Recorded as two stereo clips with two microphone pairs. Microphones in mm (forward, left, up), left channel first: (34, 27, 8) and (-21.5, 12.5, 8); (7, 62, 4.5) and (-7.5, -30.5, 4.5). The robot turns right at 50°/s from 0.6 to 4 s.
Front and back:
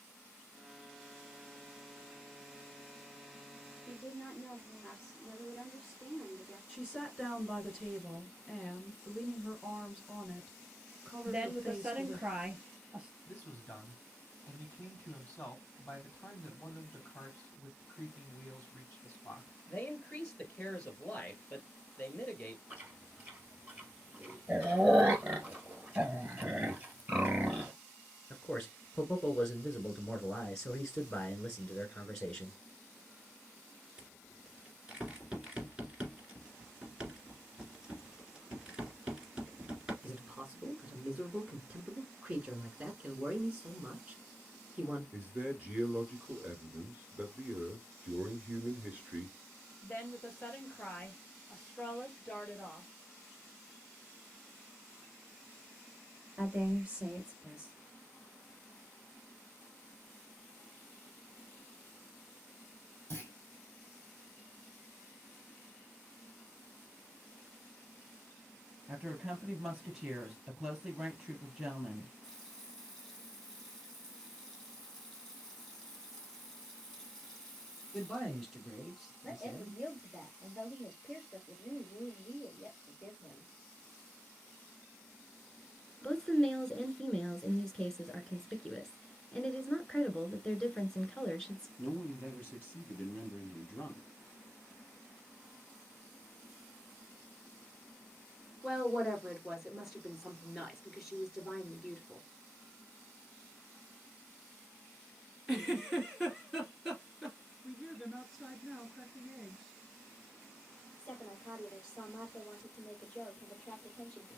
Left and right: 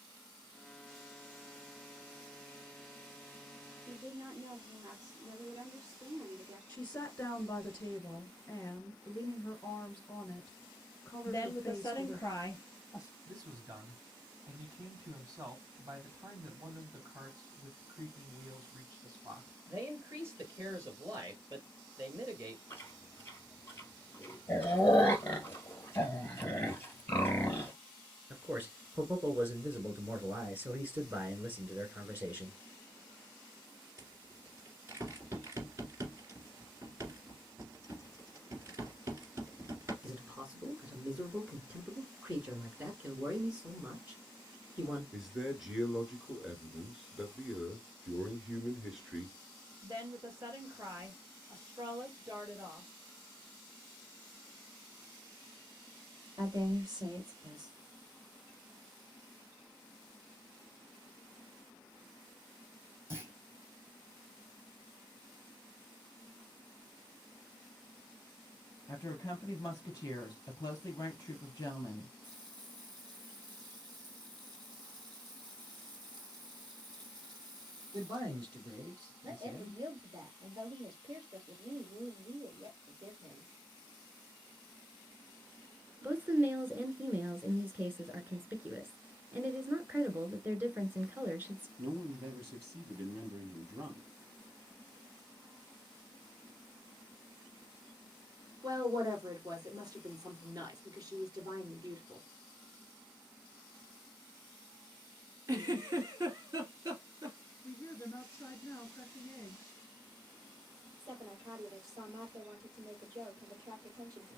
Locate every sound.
3.9 s a woman speaking: 85° right, 2 m; by 6.6 s 75° right, 2 m
6.7 s a woman speaking: 125° left, 1.1 m
11.2 s a woman speaking: 125° left, 2 m
13.3 s a man speaking: 50° right, 3.5 m
19.7 s a man speaking: 50° right, 2 m
22.7 s chewing: 140° left, 1.4 m
28.3 s a man speaking: 50° right, 1.2 m
34.0 s a rattle: 105° right, 1.9 m
40.0 s a man speaking: 140° right, 1.7 m
45.1 s a man speaking: straight behind, 1.8 m
49.8 s a woman speaking: 55° right, 2 m
56.4 s a woman speaking: 100° right, 1.9 m
63.1 s a clunk: 35° right, 1.4 m
68.9 s a woman speaking: 135° left, 2 m
72.2 s a running tap: 65° right, 3.5 m
77.9 s a man speaking: 75° right, 3 m
79.2 s a woman speaking: 65° right, 2 m
86.0 s a woman speaking: 55° right, 1.3 m
91.8 s a man speaking: 45° right, 3 m
98.6 s a woman speaking: 80° right, 2 m
105.5 s a giggle: 80° right, 1.8 m
107.6 s a woman speaking: 110° left, 1.7 m
111.0 s a woman speaking: 55° right, 3.5 m